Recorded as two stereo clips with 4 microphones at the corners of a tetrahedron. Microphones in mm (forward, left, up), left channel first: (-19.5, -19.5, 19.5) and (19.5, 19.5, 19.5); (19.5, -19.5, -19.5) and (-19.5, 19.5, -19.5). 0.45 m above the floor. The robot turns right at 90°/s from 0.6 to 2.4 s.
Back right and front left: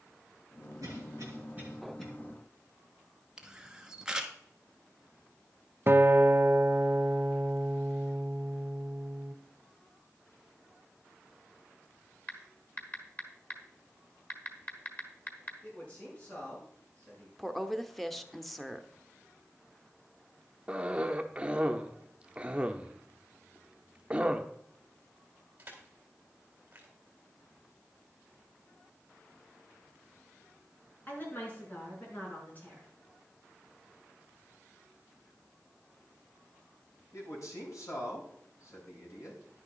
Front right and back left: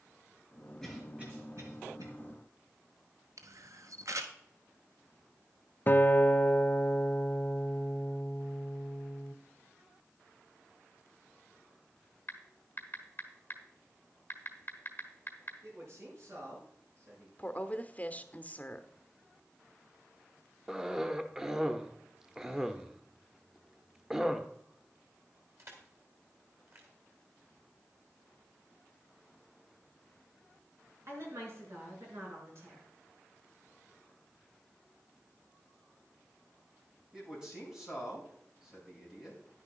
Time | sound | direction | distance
0.8 | a cough | 35° left | 5.5 m
3.4 | a camera shutter | 125° left | 1.0 m
5.9 | a guitar | 5° left | 0.5 m
12.3 | typing on a keyboard | 80° right | 1.4 m
15.6 | a man speaking | 160° left | 5.5 m
17.4 | a woman speaking | 50° right | 0.8 m
20.7 | a cough | 75° left | 0.8 m
25.6 | crushing | 105° left | 2.5 m
31.1 | a woman speaking | 170° left | 5 m
37.1 | a man speaking | 145° right | 4.5 m